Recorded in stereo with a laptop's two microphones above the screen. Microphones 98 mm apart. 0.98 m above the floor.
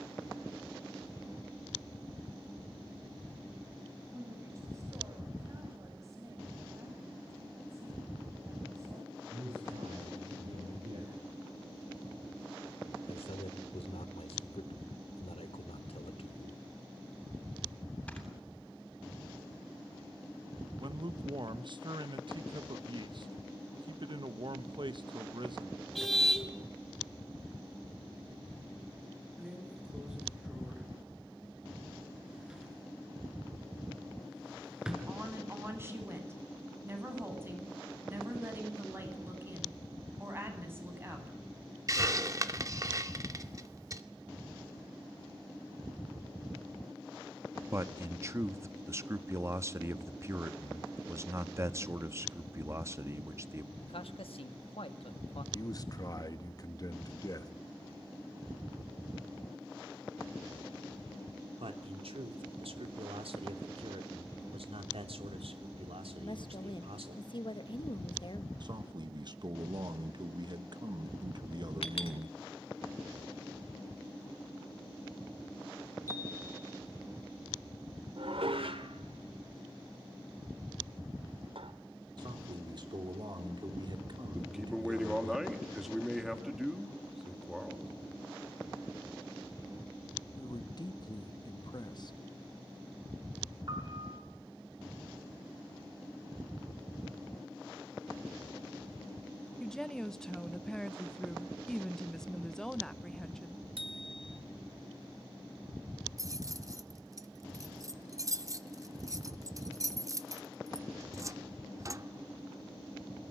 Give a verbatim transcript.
Lukewarm, stir in a teacup of yeast. Keep it in a warm place till risen. Then close the drawer. On and on she went, never halting, never letting the light look in, or Agnes look out. But in truth, the scrupulosity of the Puritan was not that sort of scrupulosity which the Kashka seemed quite unconscious. He was tried and condemned to death. But in truth, the scrupulosity of the Puritan was not that sort of scrupulosity which the apostle. Let's see whether anyone was there. Softly we stole along until we had come into the other room. All night, as we may have to do, said Quarles. We were deeply impressed. Eugenio's tone apparently flew even to Miss Miller's own apprehension.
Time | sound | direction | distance
4.1 | a woman speaking | 30° right (ahead or behind) | 5 m
9.3 | a man speaking | 70° right (ahead or behind) | 7.5 m
13.1 | a man speaking | 85° left | 2.5 m
18.1 | snoring | 10° left (ahead or behind) | 8.5 m
20.8 | a man speaking | 55° right (ahead or behind) | 0.9 m
25.9 | a car horn | 5° left (ahead or behind) | 3 m
29.4 | a drawer | 5° right (ahead or behind) | 3 m
35.1 | a woman speaking | 25° right (ahead or behind) | 9.5 m
41.9 | a hiss | 35° right (ahead or behind) | 1.9 m
47.7 | a man speaking | 30° right (ahead or behind) | 1.2 m
53.8 | a man speaking | 70° left (ahead or behind) | 1.8 m
55.5 | a man speaking | 40° left (ahead or behind) | 1.9 m
61.6 | a man speaking | 75° right (ahead or behind) | 3 m
66.2 | a woman speaking | 55° left (ahead or behind) | 1.4 m
68.6 | a man speaking | 50° right (ahead or behind) | 1.2 m
71.8 | a clink | 80° left | 2 m
76.1 | a chime | 30° left (ahead or behind) | 3 m
78.2 | dishes clattering | 70° right (ahead or behind) | 2 m
82.2 | a man speaking | 50° right (ahead or behind) | 3.5 m
84.3 | a man speaking | 5° right (ahead or behind) | 2 m
90.3 | a woman speaking | 45° left (ahead or behind) | 1.2 m
93.7 | a piano | 45° right (ahead or behind) | 6 m
99.6 | a woman speaking | 5° left (ahead or behind) | 0.8 m
103.8 | a bicycle bell | 65° right (ahead or behind) | 2.5 m
106.2 | keys jangling | 35° right (ahead or behind) | 0.6 m
111.0 | a cupboard door | 35° right (ahead or behind) | 0.6 m